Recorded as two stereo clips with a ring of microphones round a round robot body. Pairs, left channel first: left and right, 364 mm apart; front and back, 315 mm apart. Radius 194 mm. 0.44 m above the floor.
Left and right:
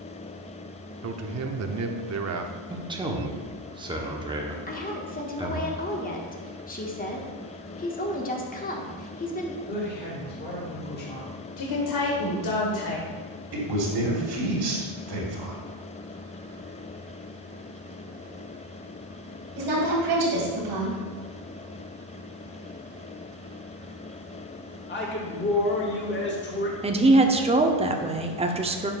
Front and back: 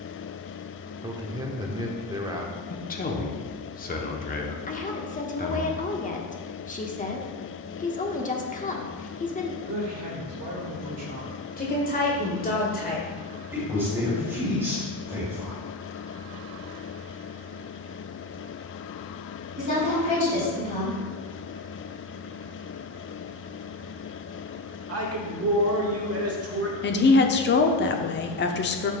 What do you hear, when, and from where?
1.0 s a man speaking: 105° right, 0.9 m
2.7 s a man speaking: 25° right, 1.0 m
4.7 s a woman speaking: 45° left, 1.4 m
9.7 s a woman speaking: 150° left, 2.5 m
11.6 s a woman speaking: 60° left, 1.6 m
13.5 s a woman speaking: 95° right, 3 m
19.6 s a woman speaking: 70° right, 4 m
24.9 s a man speaking: 145° left, 2 m
26.8 s a woman speaking: 25° right, 0.8 m